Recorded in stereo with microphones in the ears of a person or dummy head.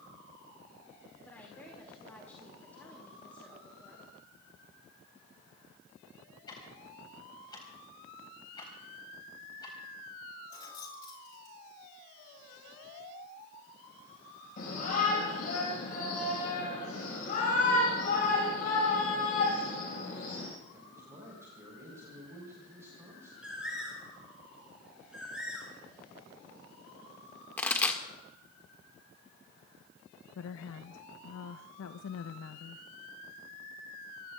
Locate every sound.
1.2 s a woman speaking: 5° left (ahead or behind), 2 m
6.5 s ticking: 30° left (ahead or behind), 3.5 m
10.5 s keys jangling: 20° left (ahead or behind), 4 m
14.6 s a shout: 50° left (ahead or behind), 5 m
20.7 s a man speaking: 10° right (ahead or behind), 4 m
23.4 s a bird: centre (ahead or behind), 5.5 m
27.6 s a pop: 5° left (ahead or behind), 1.6 m
30.4 s a woman speaking: 85° left, 0.6 m